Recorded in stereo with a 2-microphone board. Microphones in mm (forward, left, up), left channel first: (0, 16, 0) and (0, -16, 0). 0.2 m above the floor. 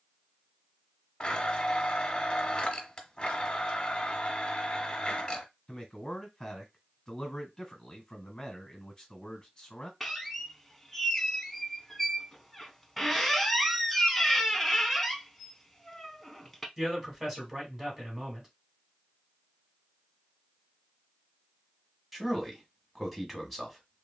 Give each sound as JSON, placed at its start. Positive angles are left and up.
{"t": 1.2, "sound": "a blender", "side_deg": 30, "distance_m": 0.8}
{"t": 5.7, "sound": "a man speaking", "side_deg": 25, "distance_m": 1.4}
{"t": 10.0, "sound": "a squeak", "side_deg": 5, "distance_m": 0.6}
{"t": 16.8, "sound": "a man speaking", "side_deg": -15, "distance_m": 1.9}
{"t": 22.1, "sound": "a man speaking", "side_deg": 0, "distance_m": 1.2}